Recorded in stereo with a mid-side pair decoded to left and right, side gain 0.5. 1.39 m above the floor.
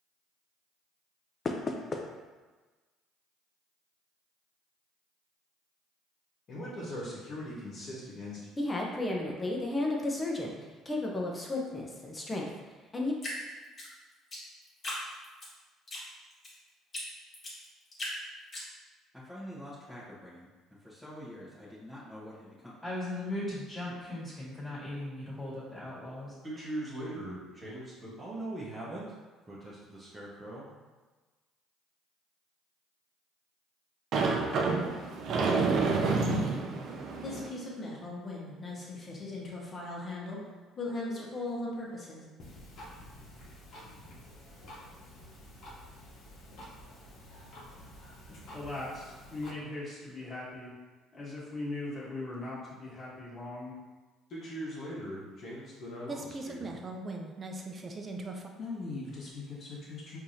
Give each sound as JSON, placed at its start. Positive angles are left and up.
{"t": 1.4, "sound": "knocking", "azimuth_deg": 30, "distance_m": 0.5}
{"t": 6.5, "sound": "a man speaking", "azimuth_deg": 50, "distance_m": 1.3}
{"t": 8.6, "sound": "a woman speaking", "azimuth_deg": 20, "distance_m": 0.8}
{"t": 13.2, "sound": "dripping", "azimuth_deg": 35, "distance_m": 1.5}
{"t": 19.1, "sound": "a man speaking", "azimuth_deg": 10, "distance_m": 1.1}
{"t": 22.8, "sound": "a woman speaking", "azimuth_deg": 15, "distance_m": 1.8}
{"t": 26.4, "sound": "a man speaking", "azimuth_deg": -25, "distance_m": 1.8}
{"t": 28.2, "sound": "a man speaking", "azimuth_deg": -20, "distance_m": 0.9}
{"t": 34.1, "sound": "a sliding door", "azimuth_deg": -55, "distance_m": 0.5}
{"t": 37.2, "sound": "a woman speaking", "azimuth_deg": 35, "distance_m": 1.2}
{"t": 42.4, "sound": "ticking", "azimuth_deg": 60, "distance_m": 1.0}
{"t": 48.5, "sound": "a man speaking", "azimuth_deg": 25, "distance_m": 1.8}
{"t": 54.3, "sound": "a man speaking", "azimuth_deg": 55, "distance_m": 1.1}
{"t": 56.1, "sound": "a woman speaking", "azimuth_deg": -30, "distance_m": 0.6}
{"t": 58.6, "sound": "a woman speaking", "azimuth_deg": 50, "distance_m": 1.7}